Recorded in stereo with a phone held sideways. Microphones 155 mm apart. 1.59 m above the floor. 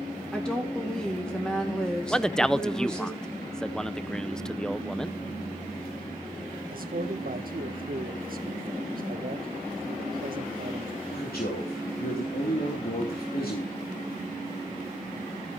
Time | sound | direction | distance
0.3 | a woman speaking | 5° left (ahead or behind) | 2 m
2.1 | a man speaking | 5° left (ahead or behind) | 0.6 m
6.7 | a man speaking | 65° right (ahead or behind) | 1.5 m
11.1 | a man speaking | 75° left (ahead or behind) | 3.5 m